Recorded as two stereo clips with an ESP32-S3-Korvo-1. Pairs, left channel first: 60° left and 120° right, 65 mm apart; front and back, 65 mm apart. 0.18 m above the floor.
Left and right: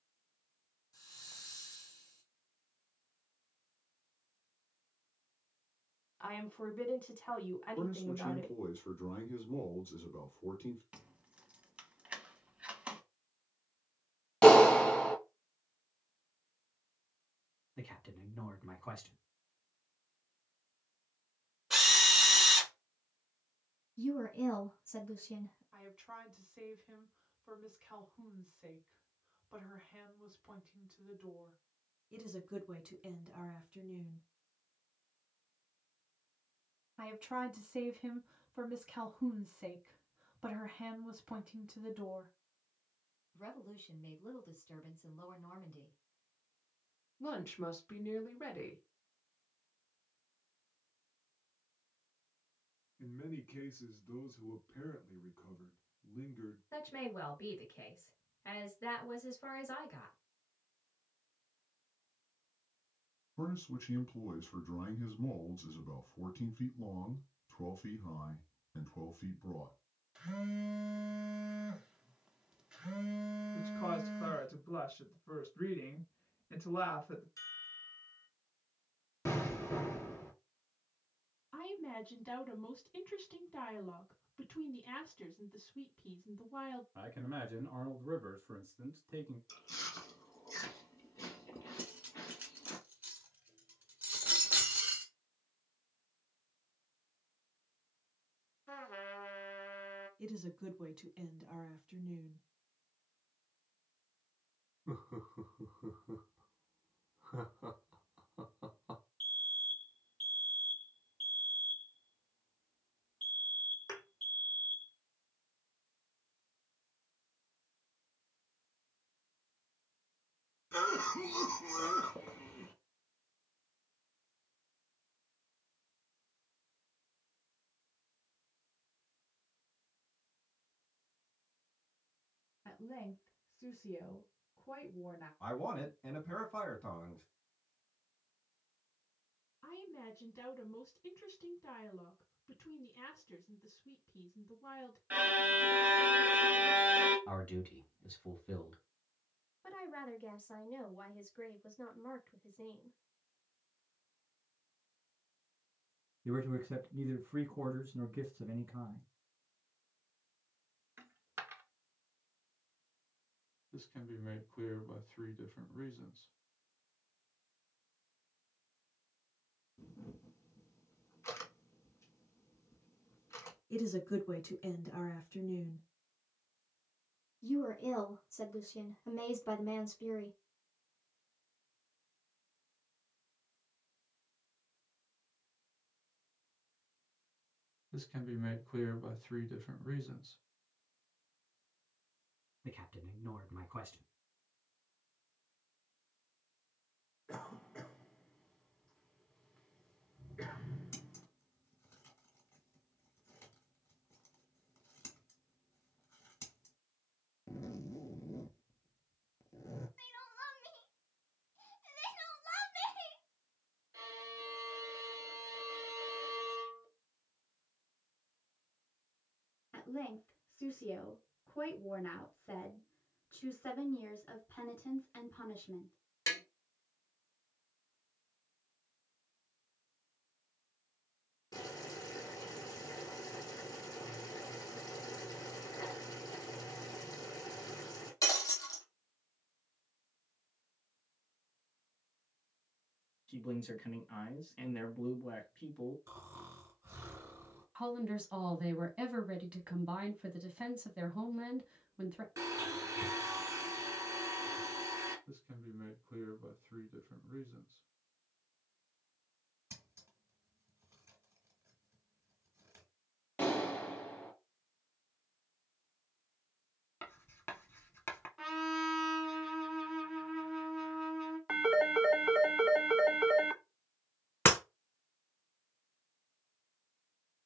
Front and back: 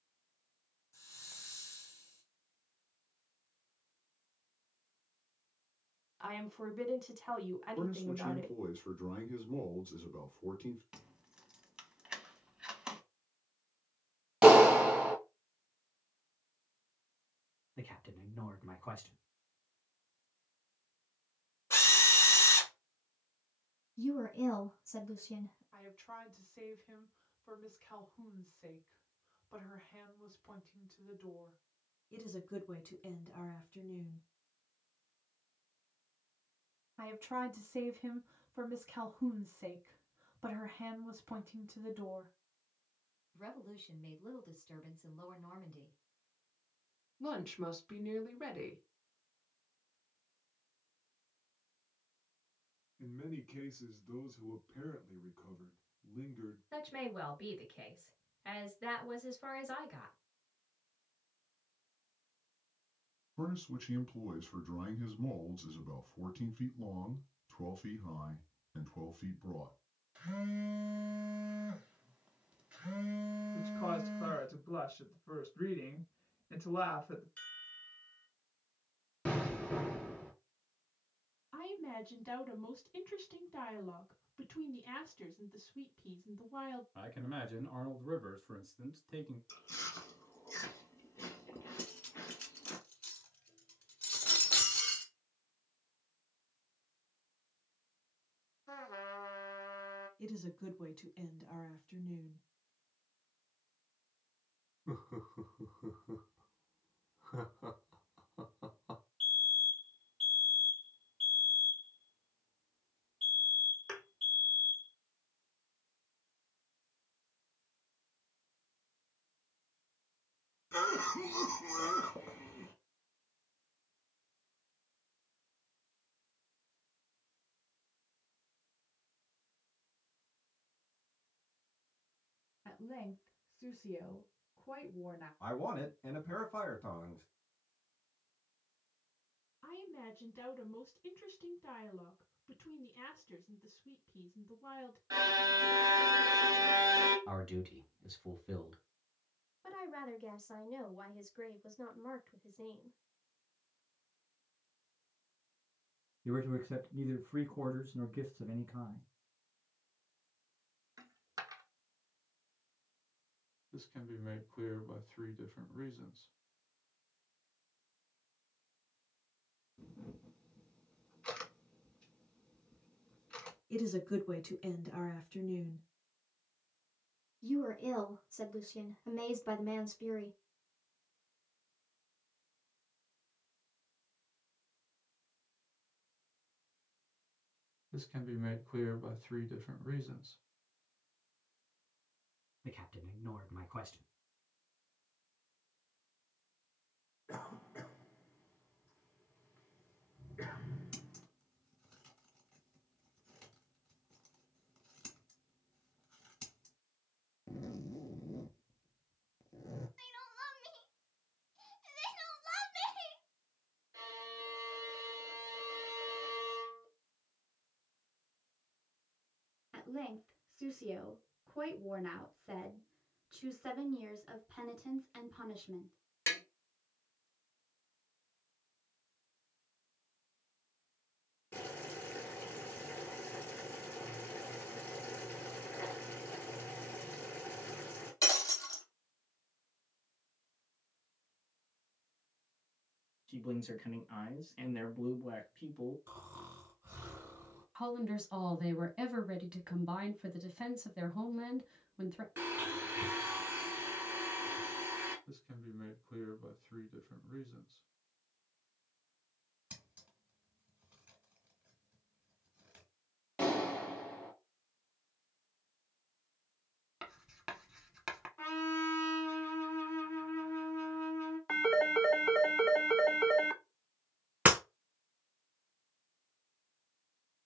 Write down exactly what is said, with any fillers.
I am forbidden to tell you anything which he about it. employs for drying his molds is about fourteen. The captain ignored my question. You are ill, said Lucien. I have tried to save him for Miss Calhoun's sake, but her hand was pointing to the door. It is a good way to end our afternoon. I have tried to save him for Miss Calhoun's sake, but her hand was pointing to the door. The revolution made little disturbance in Lower Normandy. Lunch must be nearly ready. In many cases, those who apparently recovered lingered. Such may well be the case, as that was as far as I got. The furnace which he employs for drying his molds is about fourteen feet long, twelve feet high, and twelve feet broad. Which caused Clara to blush at the first reading and to laugh at the... I imagined out a most interesting dialogue between the asters and the sweet peas and the wild... I can imagine Arnold Rivers, for instance, taking... It is a good way to end our afternoon. At length, Soussio, quite worn out... I want it and a pair of fire tongs. I imagined out a most interesting dialogue between the asters and the sweet peas and the wild... Our duty is fulfilled. But I rather guess I know why his grave was not marked with his name. You were to accept neither free quarters nor gifts of any kind. This can be made clear by three different reasons. It is a good way to end our afternoon. You are ill, said Lucien, amazed by the man's fury. This can be made clear by three different reasons. The captain ignored my question. At length, Soussio, quite worn out, said, "Choose seven years of penitence and punishment." She blinks her cunning eyes, and their blue-black pupil. Hollanders all, they were ever ready to combine for the defense of their homeland when threatened. This can be made clear by three different reasons.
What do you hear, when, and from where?
0.9 s a hiss: 40° left, 1.7 m
6.2 s a woman speaking: 95° left, 1.1 m
7.8 s a man speaking: 55° left, 1.6 m
10.9 s keys jangling: 135° right, 0.7 m
14.4 s a clap: 120° left, 1.4 m
17.8 s a man speaking: 5° left, 1.2 m
21.7 s a drill: 35° right, 1.0 m
24.0 s a woman speaking: 20° left, 1.5 m
25.7 s a woman speaking: 60° right, 1.7 m
32.1 s a woman speaking: 50° right, 1.5 m
37.0 s a woman speaking: 175° left, 1.3 m
43.3 s a woman speaking: 60° left, 2.0 m
47.2 s a woman speaking: 80° left, 1.6 m
53.0 s a man speaking: 65° left, 1.2 m
56.7 s a woman speaking: 80° left, 1.7 m
63.4 s a man speaking: 80° left, 1.9 m
70.2 s a phone buzzing: 175° right, 0.9 m
73.5 s a woman speaking: 35° left, 2 m
77.4 s a chime: 60° left, 1.1 m
79.2 s an explosion: 65° left, 1.5 m
81.5 s a woman speaking: 35° left, 1.3 m
87.0 s a man speaking: 90° right, 1.4 m
89.5 s chewing: 40° left, 1.1 m
91.8 s cutlery clinking: 65° right, 1.2 m
98.7 s a trumpet: 5° left, 0.7 m
100.2 s a woman speaking: 60° right, 1.1 m
104.9 s laughter: 95° right, 1.1 m
109.2 s a fire alarm: 20° left, 2.5 m
113.9 s a thud: 80° left, 1.4 m
120.7 s a cough: 25° left, 1.9 m
132.7 s a woman speaking: 45° left, 2 m
135.4 s a man speaking: 20° left, 1.9 m
139.6 s a woman speaking: 40° left, 2 m
145.1 s a violin: straight behind, 0.9 m
147.3 s a man speaking: 100° left, 1.9 m
149.6 s a woman speaking: 60° left, 1.1 m
156.2 s a man speaking: 150° right, 1.8 m
161.0 s a dropped coin: 170° right, 0.7 m
163.7 s a man speaking: 65° left, 1.7 m
169.8 s a camera shutter: 65° left, 0.8 m
173.7 s a woman speaking: 70° left, 1.8 m
177.4 s a woman speaking: 60° left, 1.6 m
187.9 s a man speaking: 140° left, 1.4 m
192.6 s a man speaking: 125° right, 1.8 m
197.3 s a cough: 5° right, 1.1 m
200.9 s scissors: 75° left, 1.9 m
207.5 s a zipper: 25° left, 0.6 m
210.0 s crying: 70° left, 0.6 m
213.9 s a violin: 150° right, 1.1 m
219.7 s a woman speaking: 85° left, 2 m
226.3 s tapping: 40° left, 1.5 m
231.5 s boiling: 55° left, 1.3 m
238.2 s breaking glass: 35° left, 1.4 m
243.3 s a man speaking: 60° left, 1.0 m
246.1 s snoring: 140° right, 1.4 m
247.8 s a woman speaking: 135° right, 1.0 m
252.4 s a blender: 130° right, 1.0 m
255.3 s a man speaking: 85° right, 1.4 m
259.7 s scissors: 125° right, 1.3 m
263.4 s a clap: 45° left, 1.4 m
267.0 s writing: 100° left, 0.7 m
268.4 s a trumpet: 35° right, 0.8 m
271.5 s a phone ringing: 65° right, 0.6 m
274.4 s breaking glass: 115° left, 0.9 m